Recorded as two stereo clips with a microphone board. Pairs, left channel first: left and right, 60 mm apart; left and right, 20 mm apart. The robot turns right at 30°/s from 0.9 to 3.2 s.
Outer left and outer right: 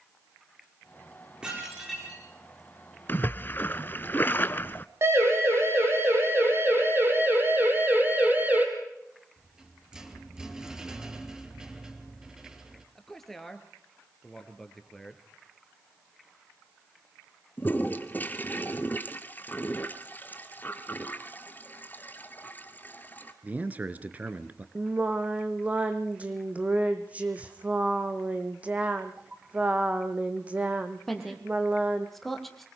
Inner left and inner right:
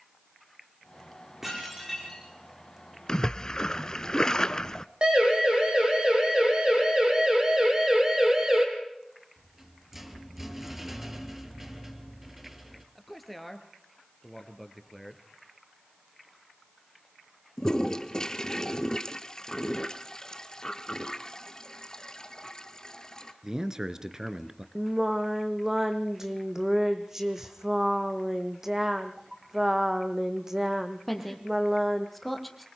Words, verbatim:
Of course they are, the Wogglebug declared. The answer is determined by... My London Bridge is falling down, falling down. Quincy. My London... Scotch.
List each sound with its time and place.
1.4 s dishes clattering: 15° right (ahead or behind), 7 m; by 2.3 s 10° left (ahead or behind), 7 m
3.1 s a splash: 35° left (ahead or behind), 0.9 m
5.0 s a siren: 50° right (ahead or behind), 6 m; by 8.7 s 30° right (ahead or behind), 4.5 m
9.4 s a rattle: 10° right (ahead or behind), 2.5 m
12.9 s a man speaking: 5° left (ahead or behind), 2.5 m
17.6 s a toilet flushing: 30° left (ahead or behind), 1.5 m
23.4 s a man speaking: 25° right (ahead or behind), 1.6 m
24.8 s singing: 25° right (ahead or behind), 2 m
31.1 s a woman speaking: centre (ahead or behind), 3.5 m